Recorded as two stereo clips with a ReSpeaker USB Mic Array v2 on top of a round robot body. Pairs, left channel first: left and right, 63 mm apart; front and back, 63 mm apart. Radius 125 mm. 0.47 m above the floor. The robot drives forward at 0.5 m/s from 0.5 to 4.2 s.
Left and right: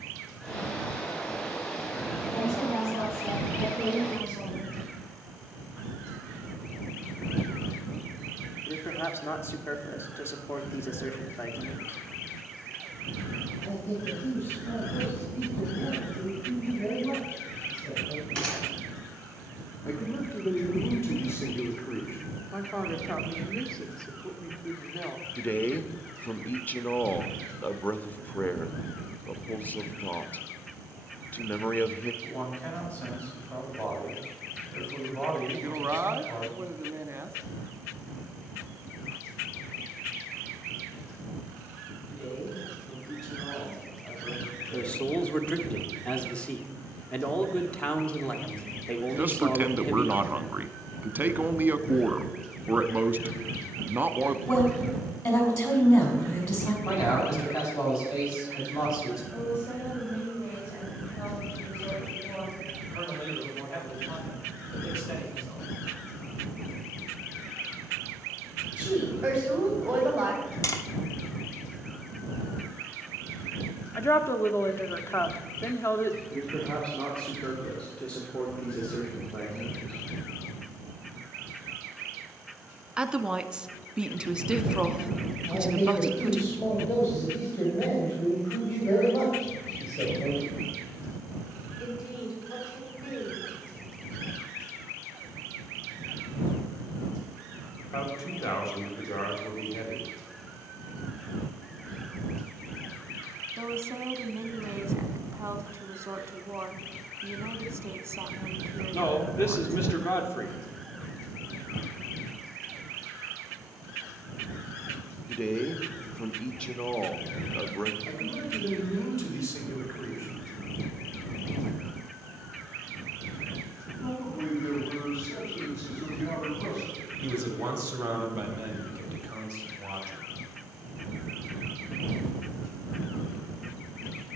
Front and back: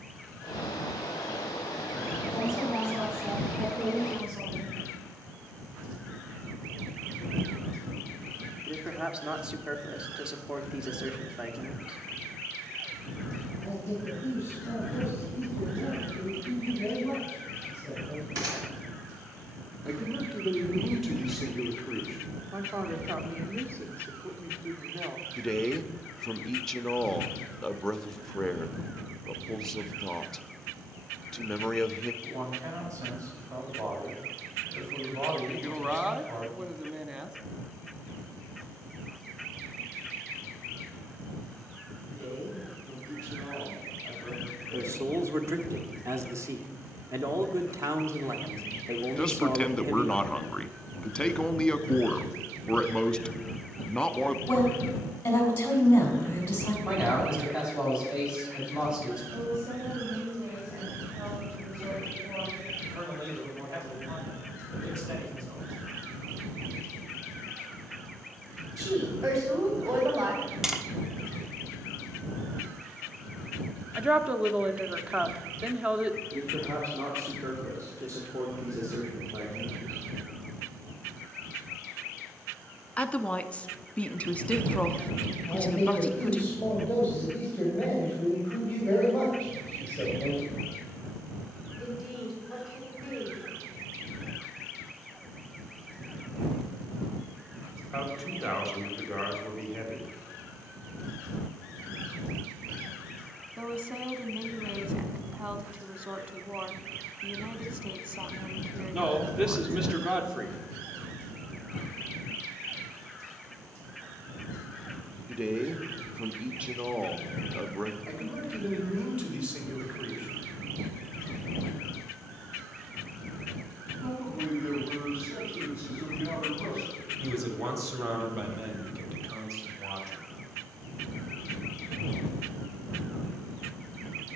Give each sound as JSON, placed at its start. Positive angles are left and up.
{"t": 2.3, "sound": "a woman speaking", "azimuth_deg": 100, "distance_m": 6.0}
{"t": 8.7, "sound": "a man speaking", "azimuth_deg": 110, "distance_m": 1.4}
{"t": 13.6, "sound": "a man speaking", "azimuth_deg": 50, "distance_m": 4.5}
{"t": 18.4, "sound": "a gunshot", "azimuth_deg": 170, "distance_m": 3.0}
{"t": 19.9, "sound": "a man speaking", "azimuth_deg": 95, "distance_m": 1.4}
{"t": 22.5, "sound": "a woman speaking", "azimuth_deg": 165, "distance_m": 1.6}
{"t": 25.4, "sound": "a man speaking", "azimuth_deg": 70, "distance_m": 0.7}
{"t": 32.2, "sound": "a man speaking", "azimuth_deg": 155, "distance_m": 3.0}
{"t": 35.5, "sound": "a woman speaking", "azimuth_deg": -110, "distance_m": 1.0}
{"t": 42.1, "sound": "a man speaking", "azimuth_deg": 70, "distance_m": 6.0}
{"t": 44.7, "sound": "a man speaking", "azimuth_deg": 155, "distance_m": 1.4}
{"t": 49.2, "sound": "a man speaking", "azimuth_deg": -65, "distance_m": 0.8}
{"t": 54.5, "sound": "a woman speaking", "azimuth_deg": 55, "distance_m": 3.5}
{"t": 56.9, "sound": "a man speaking", "azimuth_deg": 105, "distance_m": 5.0}
{"t": 59.3, "sound": "a woman speaking", "azimuth_deg": 145, "distance_m": 3.0}
{"t": 62.9, "sound": "a man speaking", "azimuth_deg": 155, "distance_m": 6.0}
{"t": 68.8, "sound": "a woman speaking", "azimuth_deg": -160, "distance_m": 3.5}
{"t": 70.6, "sound": "tapping", "azimuth_deg": 95, "distance_m": 1.2}
{"t": 74.0, "sound": "a woman speaking", "azimuth_deg": 115, "distance_m": 0.9}
{"t": 76.3, "sound": "a man speaking", "azimuth_deg": 160, "distance_m": 2.0}
{"t": 83.0, "sound": "a woman speaking", "azimuth_deg": -35, "distance_m": 0.9}
{"t": 85.5, "sound": "a man speaking", "azimuth_deg": 60, "distance_m": 3.0}
{"t": 91.8, "sound": "a woman speaking", "azimuth_deg": 90, "distance_m": 4.0}
{"t": 97.9, "sound": "a man speaking", "azimuth_deg": 95, "distance_m": 2.5}
{"t": 103.6, "sound": "a woman speaking", "azimuth_deg": -125, "distance_m": 1.2}
{"t": 108.9, "sound": "a man speaking", "azimuth_deg": 105, "distance_m": 1.8}
{"t": 115.3, "sound": "a man speaking", "azimuth_deg": 140, "distance_m": 1.0}
{"t": 118.1, "sound": "a man speaking", "azimuth_deg": 115, "distance_m": 3.0}
{"t": 124.0, "sound": "a man speaking", "azimuth_deg": 120, "distance_m": 6.0}
{"t": 127.2, "sound": "a man speaking", "azimuth_deg": -150, "distance_m": 2.5}